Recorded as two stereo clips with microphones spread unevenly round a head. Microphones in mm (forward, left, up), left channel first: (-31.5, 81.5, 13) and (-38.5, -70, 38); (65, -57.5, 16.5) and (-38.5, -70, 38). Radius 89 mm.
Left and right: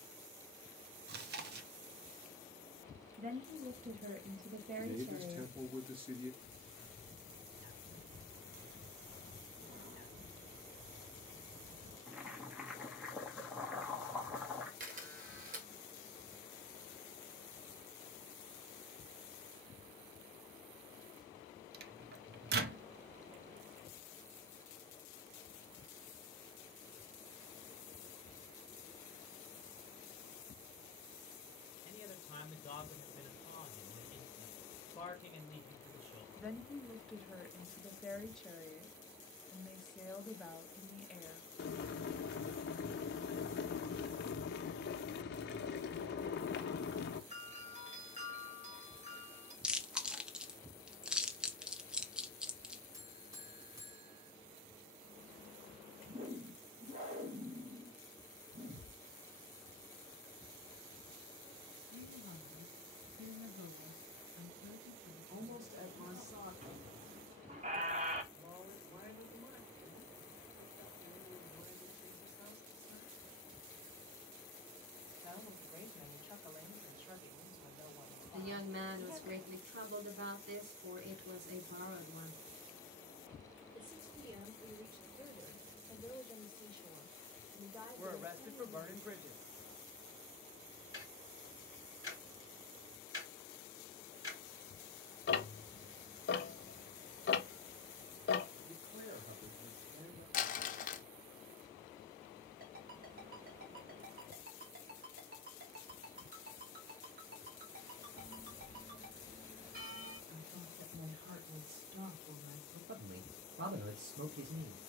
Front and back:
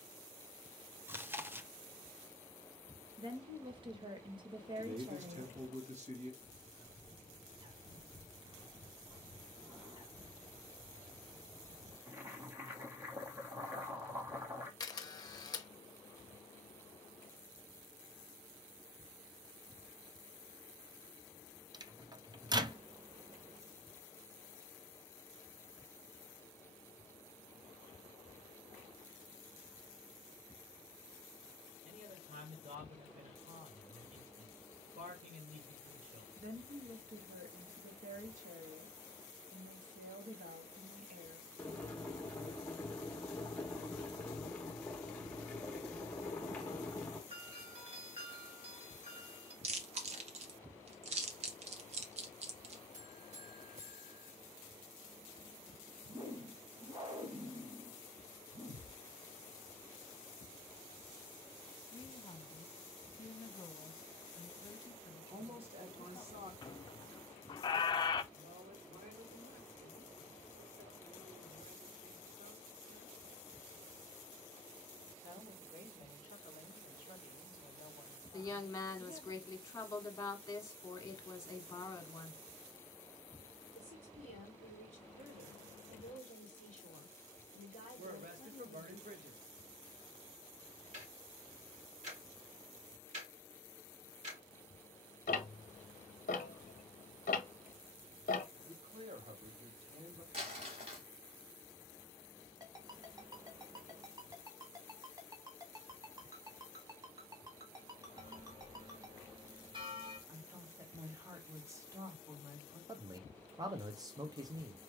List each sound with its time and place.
1.1 s chewing: 105° right, 0.6 m
3.2 s a woman speaking: 135° right, 1.3 m
4.8 s a man speaking: 150° right, 2 m
6.4 s a bird: 125° right, 2.5 m
12.1 s boiling: 155° right, 0.9 m
14.8 s a camera shutter: 55° right, 0.9 m
21.7 s a microwave: 120° right, 0.6 m
31.9 s a man speaking: 155° left, 1.3 m
36.4 s a woman speaking: 170° left, 1.0 m
41.6 s boiling: 95° left, 0.8 m
47.3 s a doorbell: 140° right, 1.6 m
49.6 s chewing: 175° right, 0.8 m
52.9 s a buzzer: 165° right, 2.5 m
56.0 s a whoosh: 130° right, 2.5 m
61.9 s a woman speaking: 50° right, 1.0 m
65.3 s a woman speaking: 140° right, 3 m
66.6 s a squeak: 50° right, 0.5 m
68.3 s a woman speaking: 170° right, 3 m
75.2 s a woman speaking: 175° right, 3 m
78.3 s a woman speaking: 55° right, 1.4 m
83.7 s a woman speaking: 155° right, 3 m
88.0 s a man speaking: 175° right, 0.9 m
90.9 s ticking: 160° right, 3.5 m
95.3 s ticking: 45° left, 0.6 m
98.6 s a man speaking: 140° right, 2.5 m
100.3 s crumpling: 125° left, 0.8 m
102.6 s a ringtone: 120° right, 2 m
108.2 s a bell: 130° right, 2.5 m
110.3 s a woman speaking: 115° right, 1.8 m
112.9 s a man speaking: 115° right, 0.7 m